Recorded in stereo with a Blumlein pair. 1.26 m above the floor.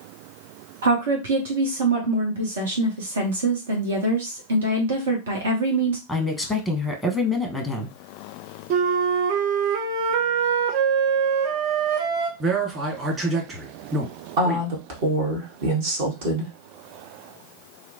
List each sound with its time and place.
0.8 s a woman speaking: 60° right, 0.8 m
6.1 s a woman speaking: 5° left, 0.8 m
8.7 s a flute: 45° right, 0.6 m
12.4 s a man speaking: 20° right, 1.6 m
14.4 s a woman speaking: 55° right, 1.5 m